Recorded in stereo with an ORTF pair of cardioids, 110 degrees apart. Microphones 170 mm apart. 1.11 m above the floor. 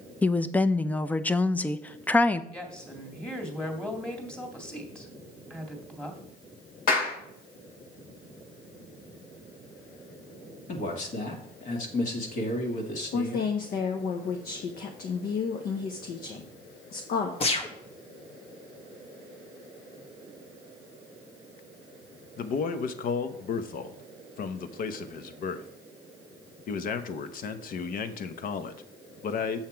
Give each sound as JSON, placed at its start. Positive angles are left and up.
{"t": 0.2, "sound": "a woman speaking", "azimuth_deg": 10, "distance_m": 0.6}
{"t": 2.5, "sound": "a woman speaking", "azimuth_deg": 5, "distance_m": 2.0}
{"t": 6.9, "sound": "a clap", "azimuth_deg": 60, "distance_m": 1.8}
{"t": 10.7, "sound": "a man speaking", "azimuth_deg": 55, "distance_m": 2.0}
{"t": 13.1, "sound": "a woman speaking", "azimuth_deg": 65, "distance_m": 0.9}
{"t": 17.4, "sound": "a gunshot", "azimuth_deg": 35, "distance_m": 1.2}
{"t": 22.4, "sound": "a man speaking", "azimuth_deg": 55, "distance_m": 0.9}